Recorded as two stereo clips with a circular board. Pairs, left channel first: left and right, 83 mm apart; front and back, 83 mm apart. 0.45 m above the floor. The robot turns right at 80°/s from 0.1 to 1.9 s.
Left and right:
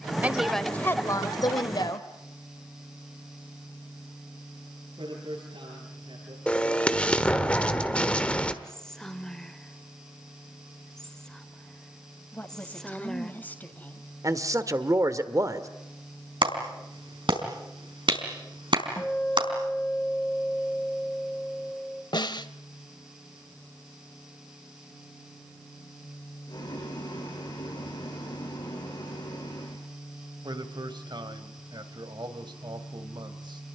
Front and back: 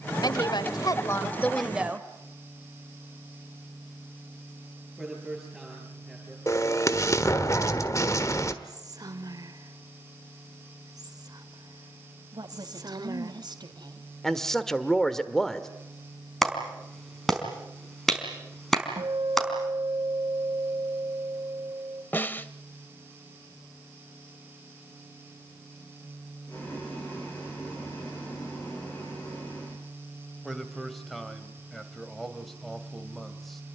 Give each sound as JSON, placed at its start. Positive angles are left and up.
{"t": 0.2, "sound": "a woman speaking", "azimuth_deg": -25, "distance_m": 1.6}
{"t": 5.0, "sound": "a man speaking", "azimuth_deg": -95, "distance_m": 8.5}
{"t": 6.5, "sound": "an explosion", "azimuth_deg": 20, "distance_m": 1.4}
{"t": 8.6, "sound": "whispering", "azimuth_deg": 170, "distance_m": 1.9}
{"t": 12.3, "sound": "a woman speaking", "azimuth_deg": 155, "distance_m": 2.5}
{"t": 14.2, "sound": "a man speaking", "azimuth_deg": -80, "distance_m": 1.5}
{"t": 16.4, "sound": "a clap", "azimuth_deg": -85, "distance_m": 4.5}
{"t": 19.0, "sound": "a guitar", "azimuth_deg": 160, "distance_m": 1.6}
{"t": 22.1, "sound": "a snare drum", "azimuth_deg": 65, "distance_m": 0.8}
{"t": 26.5, "sound": "boiling", "azimuth_deg": 60, "distance_m": 10.0}
{"t": 30.4, "sound": "a man speaking", "azimuth_deg": -90, "distance_m": 2.5}